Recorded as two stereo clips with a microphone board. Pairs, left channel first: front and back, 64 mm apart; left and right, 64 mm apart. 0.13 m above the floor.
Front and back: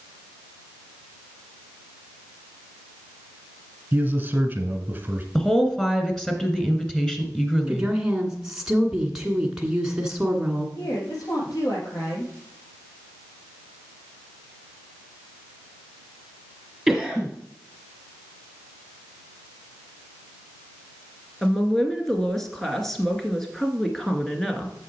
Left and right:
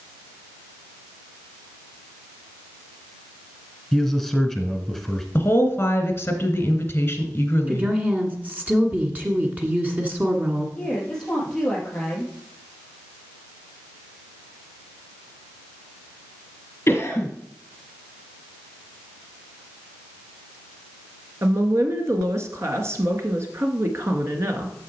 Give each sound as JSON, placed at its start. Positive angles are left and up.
{"t": 3.9, "sound": "a man speaking", "azimuth_deg": 175, "distance_m": 1.3}
{"t": 5.3, "sound": "a woman speaking", "azimuth_deg": 75, "distance_m": 1.7}
{"t": 7.7, "sound": "a woman speaking", "azimuth_deg": -115, "distance_m": 1.6}
{"t": 10.8, "sound": "a woman speaking", "azimuth_deg": 10, "distance_m": 3.5}
{"t": 16.9, "sound": "a cough", "azimuth_deg": 90, "distance_m": 1.6}
{"t": 21.4, "sound": "a woman speaking", "azimuth_deg": -85, "distance_m": 1.6}